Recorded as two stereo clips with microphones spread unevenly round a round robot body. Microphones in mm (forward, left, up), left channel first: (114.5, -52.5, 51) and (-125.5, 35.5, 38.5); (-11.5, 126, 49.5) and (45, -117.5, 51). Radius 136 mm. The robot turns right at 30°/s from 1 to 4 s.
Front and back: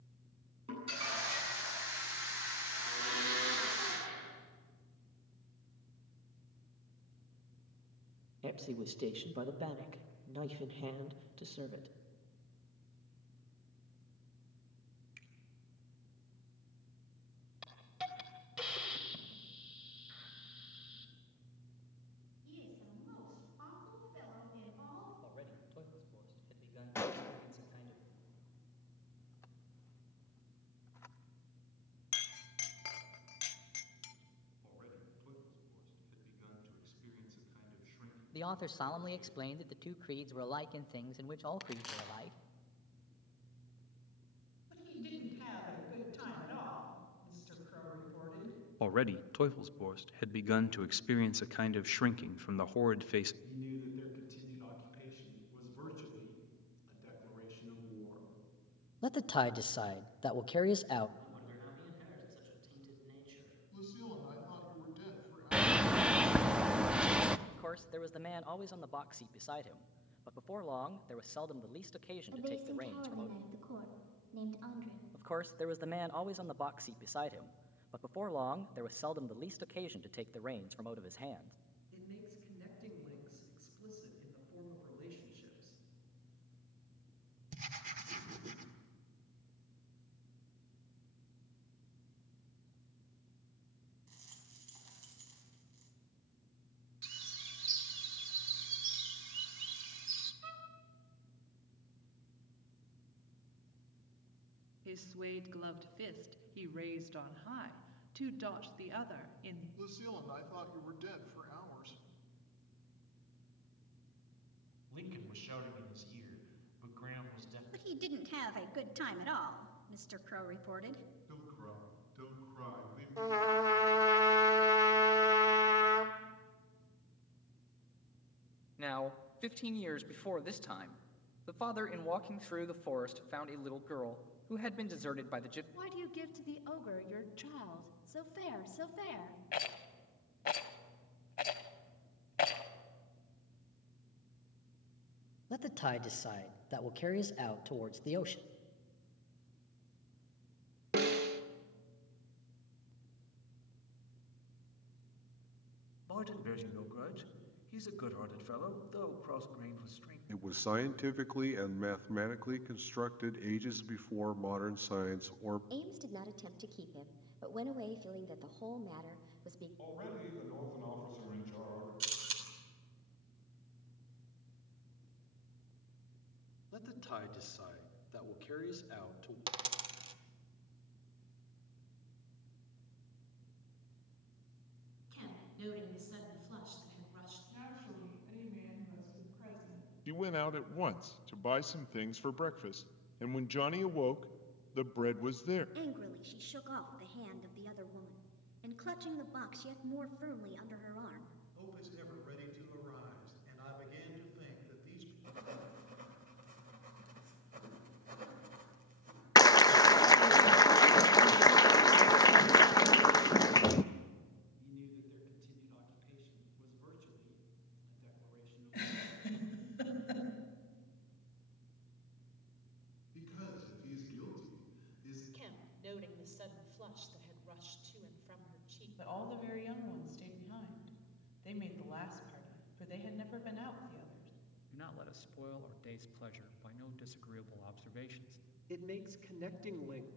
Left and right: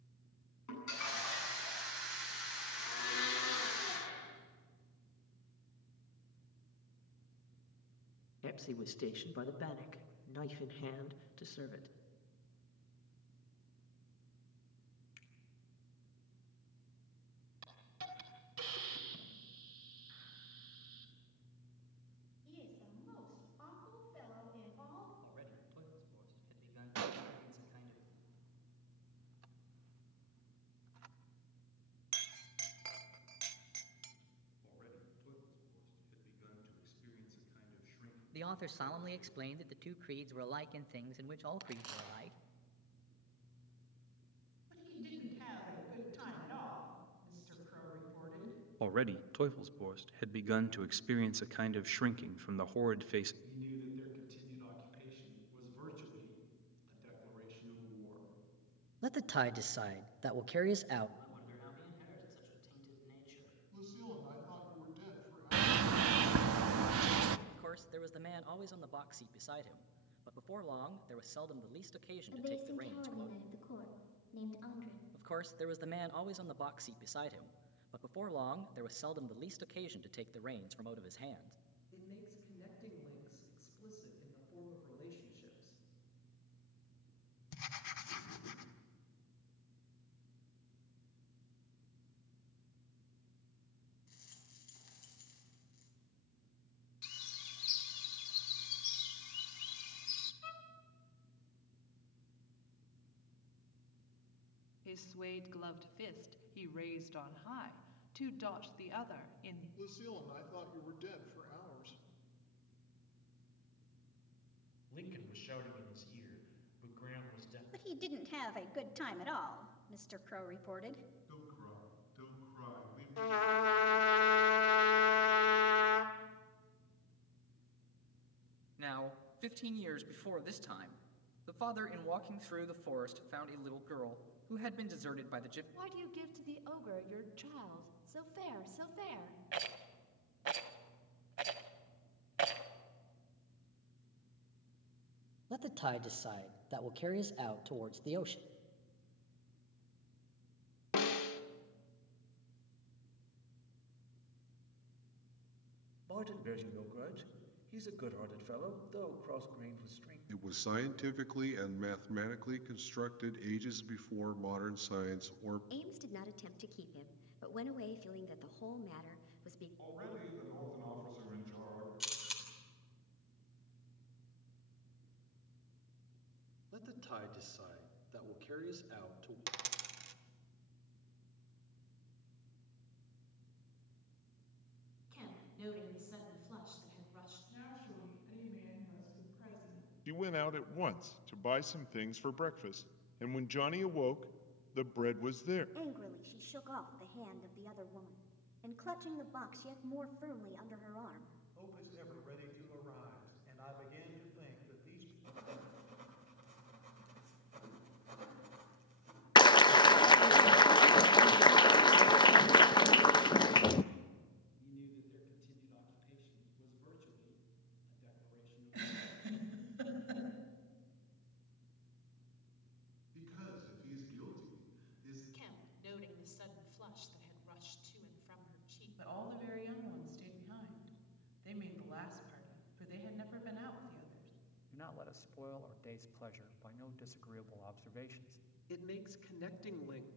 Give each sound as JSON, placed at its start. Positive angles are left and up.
{"t": 0.7, "sound": "crumpling", "azimuth_deg": 90, "distance_m": 9.5}
{"t": 2.7, "sound": "a blender", "azimuth_deg": 85, "distance_m": 8.5}
{"t": 8.4, "sound": "a woman speaking", "azimuth_deg": 100, "distance_m": 1.6}
{"t": 15.2, "sound": "a finger snap", "azimuth_deg": 105, "distance_m": 3.0}
{"t": 17.6, "sound": "a hiss", "azimuth_deg": -115, "distance_m": 3.5}
{"t": 22.4, "sound": "a woman speaking", "azimuth_deg": -170, "distance_m": 5.5}
{"t": 25.2, "sound": "a man speaking", "azimuth_deg": -90, "distance_m": 4.0}
{"t": 26.9, "sound": "a gunshot", "azimuth_deg": -100, "distance_m": 0.7}
{"t": 32.1, "sound": "a clink", "azimuth_deg": -55, "distance_m": 1.2}
{"t": 34.6, "sound": "a man speaking", "azimuth_deg": 160, "distance_m": 7.5}
{"t": 38.3, "sound": "a man speaking", "azimuth_deg": -90, "distance_m": 0.7}
{"t": 41.6, "sound": "a crack", "azimuth_deg": -110, "distance_m": 3.0}
{"t": 44.7, "sound": "a woman speaking", "azimuth_deg": -65, "distance_m": 6.0}
{"t": 48.8, "sound": "a man speaking", "azimuth_deg": -45, "distance_m": 0.6}
{"t": 53.4, "sound": "a man speaking", "azimuth_deg": -100, "distance_m": 10.0}
{"t": 59.0, "sound": "a man speaking", "azimuth_deg": -85, "distance_m": 0.7}
{"t": 61.2, "sound": "a man speaking", "azimuth_deg": 115, "distance_m": 9.0}
{"t": 63.7, "sound": "a woman speaking", "azimuth_deg": -65, "distance_m": 8.0}
{"t": 65.5, "sound": "a bird", "azimuth_deg": -115, "distance_m": 0.6}
{"t": 67.5, "sound": "a man speaking", "azimuth_deg": -105, "distance_m": 0.7}
{"t": 72.3, "sound": "a woman speaking", "azimuth_deg": 140, "distance_m": 2.5}
{"t": 75.1, "sound": "a man speaking", "azimuth_deg": -120, "distance_m": 0.6}
{"t": 81.9, "sound": "a man speaking", "azimuth_deg": -175, "distance_m": 9.0}
{"t": 87.5, "sound": "writing", "azimuth_deg": 95, "distance_m": 1.5}
{"t": 94.1, "sound": "a rattle", "azimuth_deg": 160, "distance_m": 4.0}
{"t": 97.0, "sound": "a bird", "azimuth_deg": 115, "distance_m": 1.5}
{"t": 100.4, "sound": "a violin", "azimuth_deg": 110, "distance_m": 4.0}
{"t": 104.8, "sound": "a woman speaking", "azimuth_deg": 115, "distance_m": 1.3}
{"t": 109.8, "sound": "a woman speaking", "azimuth_deg": 160, "distance_m": 2.5}
{"t": 114.9, "sound": "a man speaking", "azimuth_deg": 160, "distance_m": 5.0}
{"t": 117.7, "sound": "a woman speaking", "azimuth_deg": -170, "distance_m": 1.6}
{"t": 121.3, "sound": "a man speaking", "azimuth_deg": 135, "distance_m": 8.5}
{"t": 123.2, "sound": "a trumpet", "azimuth_deg": 80, "distance_m": 1.8}
{"t": 128.8, "sound": "a man speaking", "azimuth_deg": -105, "distance_m": 1.2}
{"t": 135.7, "sound": "a woman speaking", "azimuth_deg": -65, "distance_m": 1.9}
{"t": 139.5, "sound": "a rattle", "azimuth_deg": -60, "distance_m": 0.8}
{"t": 145.5, "sound": "a man speaking", "azimuth_deg": -40, "distance_m": 1.0}
{"t": 150.9, "sound": "a snare drum", "azimuth_deg": 105, "distance_m": 1.3}
{"t": 156.1, "sound": "a man speaking", "azimuth_deg": -30, "distance_m": 2.0}
{"t": 160.3, "sound": "a man speaking", "azimuth_deg": -120, "distance_m": 0.8}
{"t": 165.7, "sound": "a woman speaking", "azimuth_deg": 90, "distance_m": 1.4}
{"t": 169.8, "sound": "a man speaking", "azimuth_deg": -80, "distance_m": 6.0}
{"t": 172.0, "sound": "a camera shutter", "azimuth_deg": -165, "distance_m": 3.5}
{"t": 176.7, "sound": "a man speaking", "azimuth_deg": -50, "distance_m": 2.0}
{"t": 179.5, "sound": "a dropped coin", "azimuth_deg": -130, "distance_m": 0.9}
{"t": 185.1, "sound": "a woman speaking", "azimuth_deg": -160, "distance_m": 9.0}
{"t": 187.5, "sound": "a woman speaking", "azimuth_deg": 140, "distance_m": 7.0}
{"t": 190.1, "sound": "a man speaking", "azimuth_deg": 45, "distance_m": 0.6}
{"t": 195.8, "sound": "a woman speaking", "azimuth_deg": -155, "distance_m": 1.9}
{"t": 201.6, "sound": "a man speaking", "azimuth_deg": -160, "distance_m": 4.5}
{"t": 205.2, "sound": "writing", "azimuth_deg": -140, "distance_m": 3.5}
{"t": 209.3, "sound": "a clap", "azimuth_deg": 45, "distance_m": 0.6}
{"t": 214.6, "sound": "a man speaking", "azimuth_deg": 170, "distance_m": 8.0}
{"t": 218.7, "sound": "a giggle", "azimuth_deg": -75, "distance_m": 5.5}
{"t": 223.1, "sound": "a man speaking", "azimuth_deg": -85, "distance_m": 8.0}
{"t": 225.3, "sound": "a woman speaking", "azimuth_deg": 95, "distance_m": 3.0}
{"t": 229.0, "sound": "a woman speaking", "azimuth_deg": -85, "distance_m": 5.5}
{"t": 234.7, "sound": "a man speaking", "azimuth_deg": 25, "distance_m": 1.4}
{"t": 238.7, "sound": "a man speaking", "azimuth_deg": 100, "distance_m": 2.5}